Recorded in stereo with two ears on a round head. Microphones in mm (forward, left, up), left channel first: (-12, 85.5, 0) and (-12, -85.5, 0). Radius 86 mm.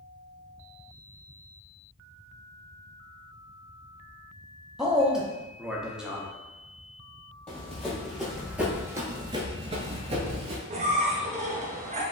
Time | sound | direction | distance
4.8 | a man speaking | 5° right (ahead or behind) | 0.6 m
7.5 | running footsteps | 5° left (ahead or behind) | 1.1 m
10.7 | a squeak | 35° right (ahead or behind) | 0.6 m